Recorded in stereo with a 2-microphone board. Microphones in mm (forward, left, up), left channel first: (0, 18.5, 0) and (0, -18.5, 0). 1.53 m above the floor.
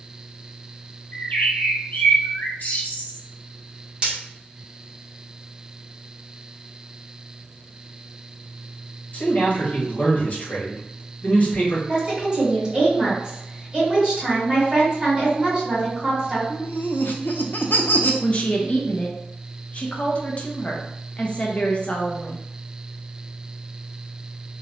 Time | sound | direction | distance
1.1 | a bird | 55° left (ahead or behind) | 0.9 m
4.0 | breaking glass | 30° right (ahead or behind) | 1.9 m
9.1 | a man speaking | 50° left (ahead or behind) | 1.4 m
11.9 | a woman speaking | 25° right (ahead or behind) | 1.9 m
16.5 | laughter | 65° left (ahead or behind) | 0.6 m
18.2 | a woman speaking | 35° left (ahead or behind) | 0.7 m